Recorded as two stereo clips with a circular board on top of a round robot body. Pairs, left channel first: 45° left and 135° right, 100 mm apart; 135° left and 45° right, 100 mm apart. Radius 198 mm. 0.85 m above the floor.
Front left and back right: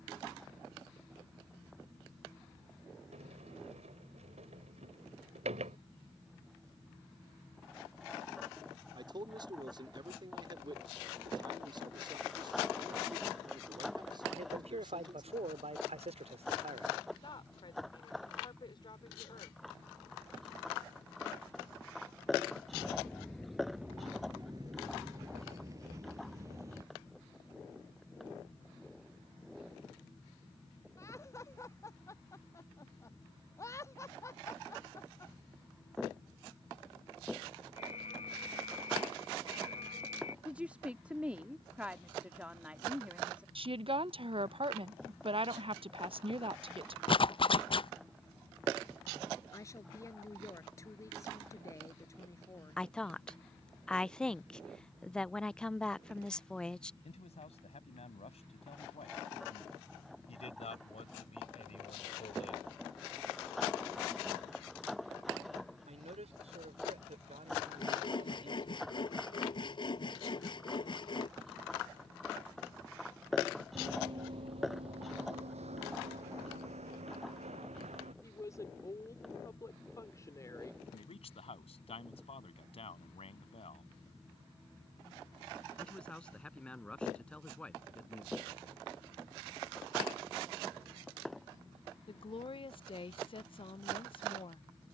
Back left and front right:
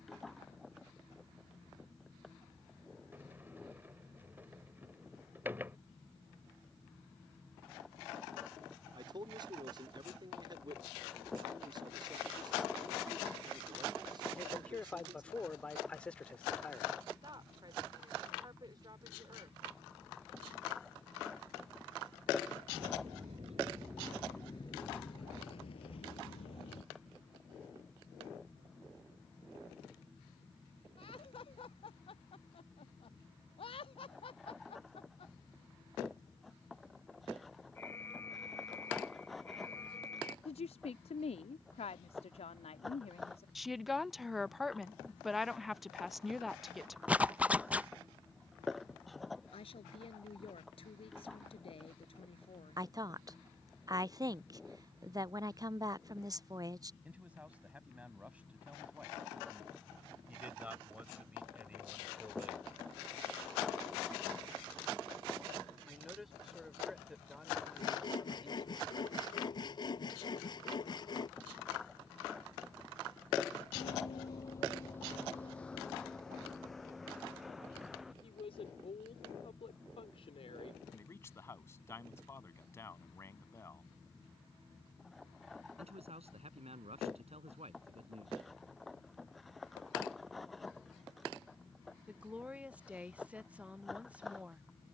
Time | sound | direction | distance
3.1 | a sliding door | 115° right | ?
8.9 | a man speaking | 90° right | ?
14.3 | a man speaking | 145° right | ?
17.2 | a woman speaking | 5° left | ?
22.7 | footsteps | 30° right | ?
31.0 | laughter | 105° left | ?
37.8 | an alarm | 65° left | ?
40.5 | a woman speaking | 145° left | ?
43.5 | a woman speaking | 135° right | ?
47.1 | a zipper | 30° left | ?
49.5 | a woman speaking | 105° left | ?
52.8 | a woman speaking | 30° right | ?
57.0 | a man speaking | 30° left | ?
60.3 | a man speaking | 30° left | ?
65.9 | a man speaking | 130° right | ?
67.8 | sawing | 90° left | ?
73.8 | running footsteps | 170° left | ?
78.2 | a woman speaking | 105° left | ?
80.9 | a man speaking | 70° left | ?
85.8 | a man speaking | 35° right | ?
92.1 | a woman speaking | 30° left | ?